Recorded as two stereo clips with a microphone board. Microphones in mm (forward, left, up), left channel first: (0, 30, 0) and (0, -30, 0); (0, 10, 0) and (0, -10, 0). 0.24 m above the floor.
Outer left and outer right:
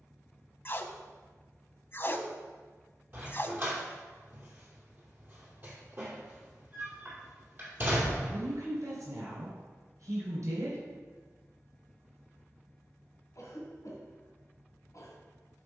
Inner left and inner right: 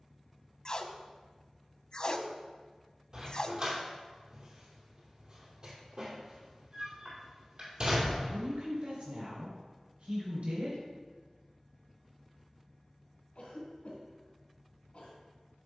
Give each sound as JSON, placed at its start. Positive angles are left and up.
{"t": 0.7, "sound": "tape being pulled", "side_deg": 40, "distance_m": 0.5}
{"t": 3.1, "sound": "a dog barking", "side_deg": -35, "distance_m": 2.5}
{"t": 8.3, "sound": "a woman speaking", "side_deg": -65, "distance_m": 3.5}
{"t": 13.3, "sound": "a cough", "side_deg": 60, "distance_m": 2.0}